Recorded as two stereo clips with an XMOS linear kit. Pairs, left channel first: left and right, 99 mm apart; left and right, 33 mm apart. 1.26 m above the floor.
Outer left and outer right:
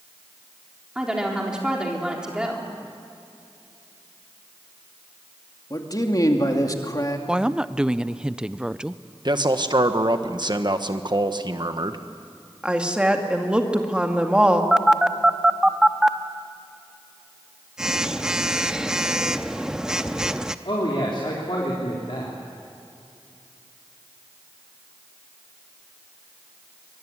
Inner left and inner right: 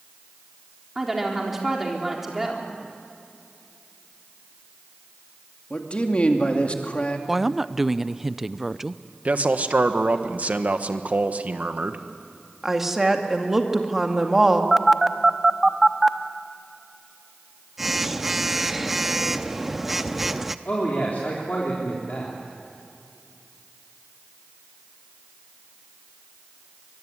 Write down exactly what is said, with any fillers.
I don't know how much farther you want it to go. What do you mean by this, crack? Why, I'm not doing any hinting, Virgil. Guess I'll start her up and send out some calls, he murmured. I sat and looked upon them all. Oh yes, I quite admit that.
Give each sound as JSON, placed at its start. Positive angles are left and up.
{"t": 0.9, "sound": "a woman speaking", "side_deg": -10, "distance_m": 4.0}
{"t": 5.7, "sound": "a man speaking", "side_deg": 40, "distance_m": 2.5}
{"t": 7.3, "sound": "a woman speaking", "side_deg": -10, "distance_m": 0.6}
{"t": 9.2, "sound": "a man speaking", "side_deg": -50, "distance_m": 1.4}
{"t": 12.6, "sound": "a woman speaking", "side_deg": -10, "distance_m": 2.0}
{"t": 14.7, "sound": "a phone buzzing", "side_deg": -5, "distance_m": 0.7}
{"t": 20.6, "sound": "a man speaking", "side_deg": 60, "distance_m": 3.5}